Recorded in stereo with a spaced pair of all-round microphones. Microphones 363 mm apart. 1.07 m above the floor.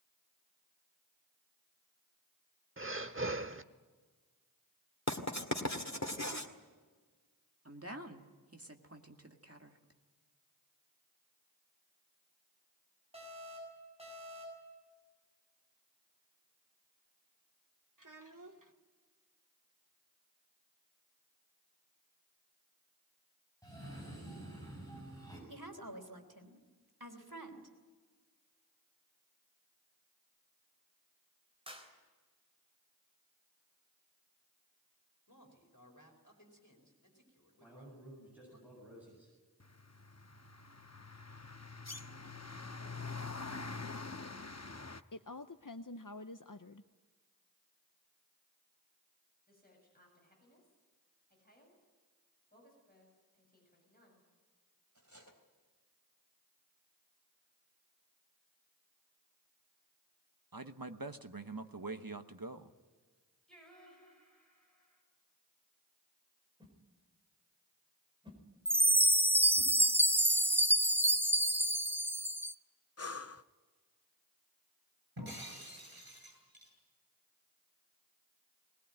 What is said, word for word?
"Come down," he said, pointing to the cataract. Mommy? He has always liked him, as a friend. Small teeth are wrapped up in skins and secured with... My old room is just above Rosie's. It all depends on how it is uttered. The Search After Happiness, A Tale, August first, eighteen twenty-nine. I did my best to bring him up the way he ought to go.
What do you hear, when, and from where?
2.8 s breathing: 35° right (ahead or behind), 0.9 m
5.1 s writing: 50° left (ahead or behind), 1.9 m
7.7 s a woman speaking: 40° right (ahead or behind), 2 m
13.1 s an alarm: 15° right (ahead or behind), 7.5 m
18.0 s a child speaking: 60° right (ahead or behind), 2 m
23.6 s a cough: 10° left (ahead or behind), 6.5 m
25.5 s a woman speaking: 90° right, 3.5 m
31.7 s a clap: 15° right (ahead or behind), 4 m
35.3 s a man speaking: 55° left (ahead or behind), 5 m
37.6 s a man speaking: 5° right (ahead or behind), 7.5 m
39.6 s a bird: 45° left (ahead or behind), 0.7 m
45.1 s a woman speaking: 60° left (ahead or behind), 0.7 m
49.5 s a woman speaking: 25° left (ahead or behind), 7.5 m
55.0 s cutlery clinking: 50° right (ahead or behind), 3.5 m
60.5 s a man speaking: 70° right (ahead or behind), 1.2 m
63.5 s singing: centre (ahead or behind), 6 m
66.6 s a whoosh: 15° right (ahead or behind), 4.5 m
68.7 s a chime: 5° right (ahead or behind), 0.6 m
73.0 s breathing: 40° left (ahead or behind), 0.6 m
75.2 s breaking glass: 70° right (ahead or behind), 9 m